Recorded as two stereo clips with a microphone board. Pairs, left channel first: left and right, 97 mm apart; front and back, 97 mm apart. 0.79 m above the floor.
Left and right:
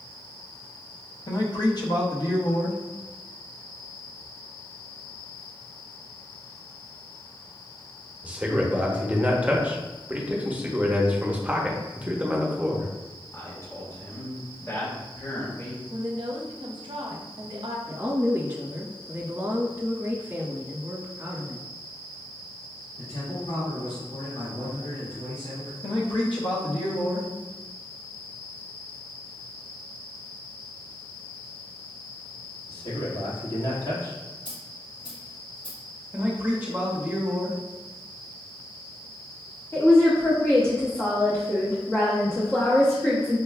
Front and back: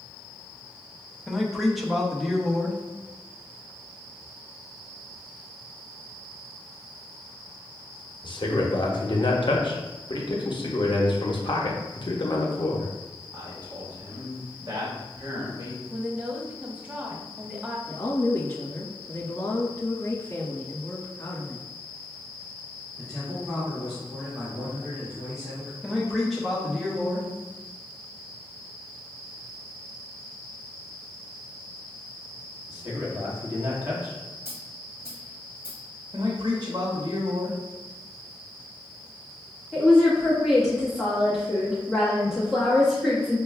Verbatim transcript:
Can I preach about the dear Lord? The cigarette box he did not touch, but he took some cigarette ends from his pocket and threw them on the floor. I told him that, apparently. When the nose becomes dry, and the eye... They all knew each other, for they belonged to a great family and were proud of it. The temple proper was supported by one hundred twenty-seven... Can I preach about the dear Lord? The cigarette box he did not touch. Can I preach about the dear Lord? It was appropriated to solid food rather than to flowers, fruits, and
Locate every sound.
1.3 s a man speaking: 90° left, 0.7 m
8.2 s a man speaking: 15° right, 0.7 m
13.3 s a man speaking: 145° left, 1.2 m
15.9 s a woman speaking: 110° right, 0.6 m
17.9 s a woman speaking: 35° right, 1.1 m
23.0 s a man speaking: 100° left, 1.9 m
25.8 s a man speaking: 90° left, 0.6 m
32.7 s a man speaking: 115° left, 1.5 m
34.5 s a dropped coin: 120° left, 1.2 m
36.1 s a man speaking: 155° right, 0.9 m
39.7 s a woman speaking: 100° left, 0.9 m